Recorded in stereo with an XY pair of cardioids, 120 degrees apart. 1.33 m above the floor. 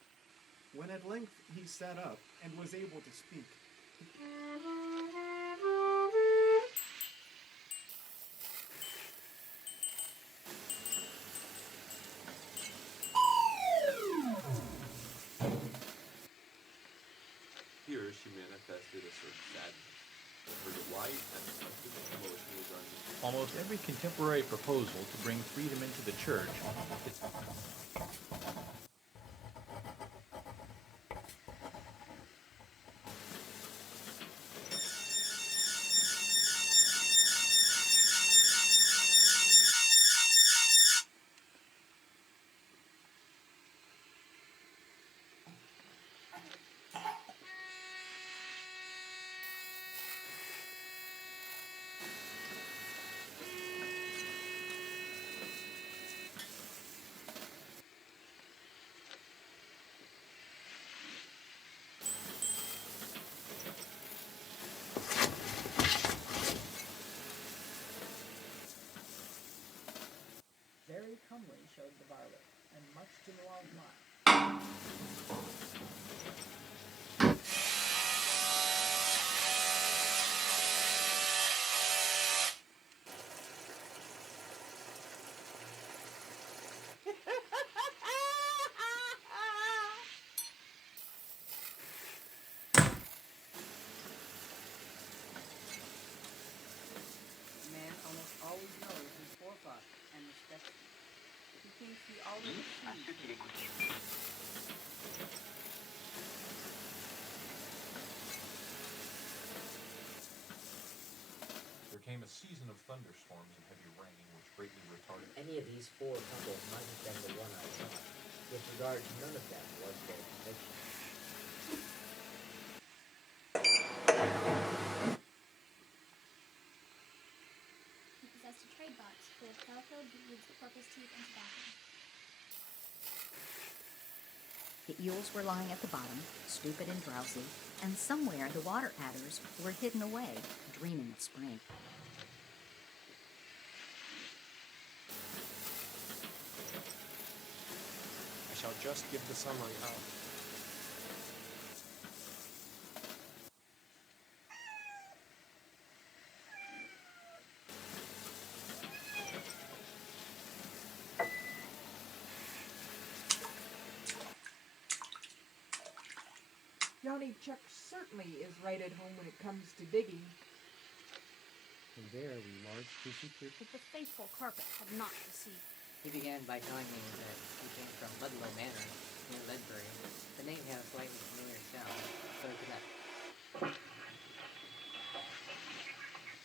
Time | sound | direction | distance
0.7 | a man speaking | 50° right | 1.0 m
4.2 | a flute | 35° right | 1.8 m
6.8 | a bell | 60° left | 0.6 m
13.1 | crushing | 40° right | 1.8 m
17.9 | a man speaking | 40° right | 1.3 m
23.2 | a man speaking | 50° right | 0.5 m
26.1 | writing | 70° right | 1.3 m
29.1 | writing | 65° left | 1.0 m
34.7 | an alarm | 10° left | 1.1 m
45.5 | a cough | 60° right | 0.6 m
47.4 | a trumpet | 20° left | 0.9 m
53.4 | a violin | 55° right | 1.2 m
56.4 | tapping | 30° right | 1.1 m
62.0 | a bell | 25° right | 0.7 m
65.0 | scissors | 65° left | 0.9 m
70.9 | a man speaking | 40° right | 0.9 m
74.3 | a door slam | 30° right | 0.8 m
77.4 | hammering | 65° right | 0.8 m
83.1 | boiling | 40° right | 1.2 m
87.0 | laughter | 35° right | 1.3 m
90.4 | a bell | 10° right | 0.6 m
92.7 | a door slam | 15° right | 0.7 m
97.6 | a man speaking | 45° right | 1.2 m
102.4 | a man speaking | 50° left | 0.9 m
111.9 | a man speaking | 40° right | 1.6 m
115.4 | a man speaking | 40° right | 1.5 m
121.7 | a whoosh | 20° right | 0.9 m
123.5 | a sliding door | 5° right | 0.5 m
128.2 | a woman speaking | 65° right | 1.6 m
134.9 | a woman speaking | 40° left | 0.6 m
141.7 | an explosion | 30° right | 0.8 m
148.5 | a man speaking | 55° right | 0.5 m
154.5 | a cat meowing | 45° right | 1.8 m
161.2 | a piano | 25° left | 0.9 m
163.3 | a splash | 35° right | 0.6 m
167.0 | a woman speaking | 50° right | 1.0 m
172.0 | a man speaking | 15° right | 0.5 m
173.6 | a woman speaking | 45° left | 0.6 m
176.0 | a man speaking | 65° left | 0.9 m
181.9 | a drawer | 30° right | 1.5 m
183.5 | a squeak | 60° right | 1.4 m